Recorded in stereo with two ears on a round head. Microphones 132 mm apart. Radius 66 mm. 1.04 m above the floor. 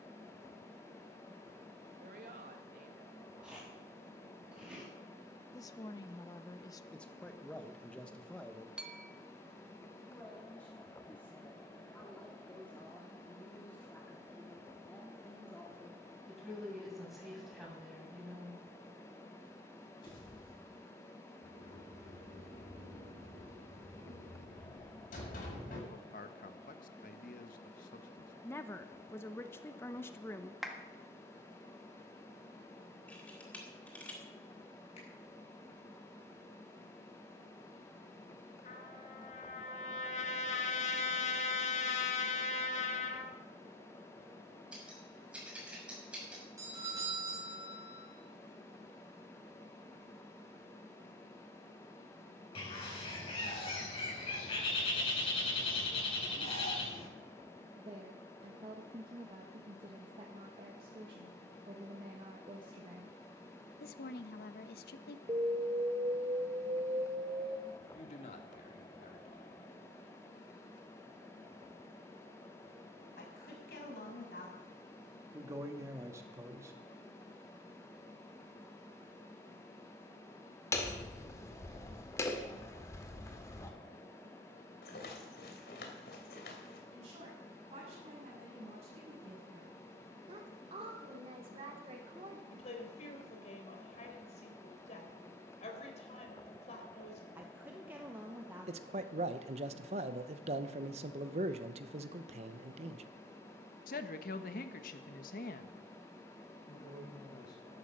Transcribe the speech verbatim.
This warning, however, is... It's quite right and justifiable. It really isn't safe down there, you know. Are complex ideas of substance? Never was a richly furnished room. This warning, however, is strictly... You do not, I couldn't get along without it. We're going there, I suppose. In short, why should I have any more sympathy for you? That's awfully nice raspberry corn. We played a fearful game of hide and seek with Daddy. Every time with a flat noise, I couldn't get along without it. It's quite right and justifiable if done from a simple aversion to physical pain and danger. Cedric held the handkerchief in his hand.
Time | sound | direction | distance
2.0 | a woman speaking | 60° right (ahead or behind) | 1.6 m
3.4 | chewing | 5° right (ahead or behind) | 7 m
5.5 | a woman speaking | 25° left (ahead or behind) | 0.8 m
6.9 | a man speaking | 10° left (ahead or behind) | 1.3 m
8.8 | a bell | 10° right (ahead or behind) | 1.5 m
10.1 | a man speaking | 15° left (ahead or behind) | 2 m
16.3 | a woman speaking | centre (ahead or behind) | 7 m
20.0 | a pop | 35° left (ahead or behind) | 9 m
21.4 | a sliding door | 65° left (ahead or behind) | 7 m
25.9 | a man speaking | 60° left (ahead or behind) | 1.0 m
28.4 | a woman speaking | 15° left (ahead or behind) | 0.9 m
30.6 | a clap | centre (ahead or behind) | 1.7 m
33.1 | a camera shutter | 10° left (ahead or behind) | 3.5 m
35.0 | a finger snap | 45° left (ahead or behind) | 8 m
38.6 | a trumpet | 55° left (ahead or behind) | 2.5 m
44.7 | scissors | 10° right (ahead or behind) | 6.5 m
46.6 | a doorbell | 25° right (ahead or behind) | 6.5 m
52.5 | a bird | 40° left (ahead or behind) | 9 m
57.8 | a woman speaking | 35° right (ahead or behind) | 1.5 m
63.8 | a woman speaking | 75° left (ahead or behind) | 0.8 m
65.3 | an alarm | 25° right (ahead or behind) | 0.9 m
67.9 | a man speaking | 55° left (ahead or behind) | 1.9 m
73.2 | a woman speaking | 75° left (ahead or behind) | 6 m
75.3 | a man speaking | 20° right (ahead or behind) | 1.4 m
80.7 | hammering | 20° left (ahead or behind) | 1.9 m
84.8 | a rattle | 80° left | 3 m
86.9 | a woman speaking | 50° right (ahead or behind) | 7.5 m
90.3 | a woman speaking | 40° right (ahead or behind) | 2.5 m
92.5 | a woman speaking | 50° left (ahead or behind) | 4 m
97.3 | a woman speaking | 15° right (ahead or behind) | 1.1 m
98.7 | a man speaking | 45° right (ahead or behind) | 1.0 m
103.9 | a woman speaking | 65° left (ahead or behind) | 1.3 m
106.7 | a man speaking | 30° left (ahead or behind) | 5 m